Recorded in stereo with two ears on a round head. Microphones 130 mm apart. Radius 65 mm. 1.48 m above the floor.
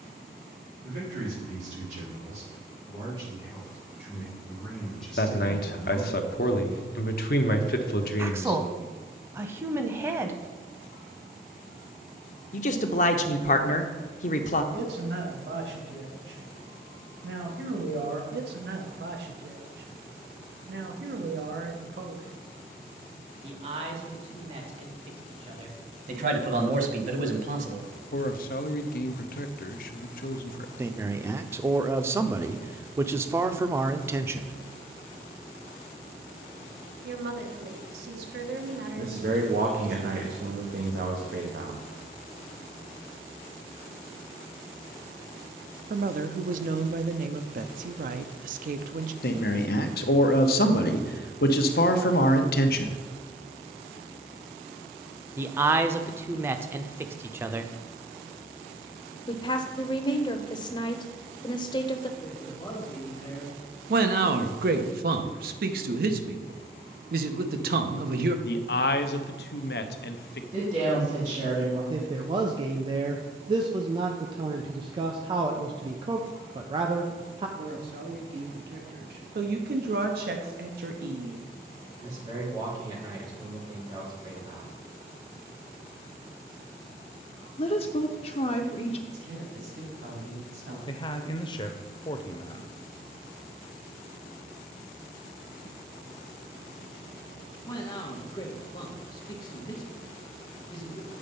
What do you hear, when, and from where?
0.8 s a man speaking: 65° right (ahead or behind), 3.5 m; by 6.2 s 20° left (ahead or behind), 3 m
5.2 s a man speaking: 70° left (ahead or behind), 0.8 m
8.2 s a woman speaking: 15° right (ahead or behind), 0.8 m
12.5 s a man speaking: 50° left (ahead or behind), 0.8 m
14.7 s a man speaking: 80° right, 2 m
18.3 s a man speaking: 75° right (ahead or behind), 1.0 m
23.4 s a man speaking: 40° right (ahead or behind), 2.0 m
26.1 s a man speaking: 55° right (ahead or behind), 1.2 m
28.1 s a man speaking: 65° left (ahead or behind), 0.7 m
30.8 s a man speaking: 20° right (ahead or behind), 0.5 m
37.0 s a woman speaking: 80° right, 1.2 m
39.0 s a man speaking: 70° right (ahead or behind), 1.0 m
45.9 s a woman speaking: 60° right (ahead or behind), 0.6 m
49.2 s a man speaking: 75° left (ahead or behind), 0.8 m
55.4 s a man speaking: 15° right (ahead or behind), 0.6 m
59.3 s a woman speaking: 30° left (ahead or behind), 0.7 m
62.2 s a man speaking: 20° left (ahead or behind), 2 m
63.9 s a man speaking: 70° right (ahead or behind), 0.9 m
68.5 s a man speaking: 80° left, 0.7 m
70.5 s a woman speaking: 55° right (ahead or behind), 2.5 m
71.9 s a man speaking: 30° right (ahead or behind), 0.6 m
77.6 s a man speaking: 70° right (ahead or behind), 2.5 m
79.3 s a woman speaking: 70° right (ahead or behind), 0.8 m
82.0 s a man speaking: 30° right (ahead or behind), 2.5 m
87.6 s a woman speaking: 40° left (ahead or behind), 0.6 m
89.1 s a man speaking: 85° right, 3.5 m
90.9 s a man speaking: 30° left (ahead or behind), 0.7 m
97.7 s a man speaking: 30° left (ahead or behind), 1.5 m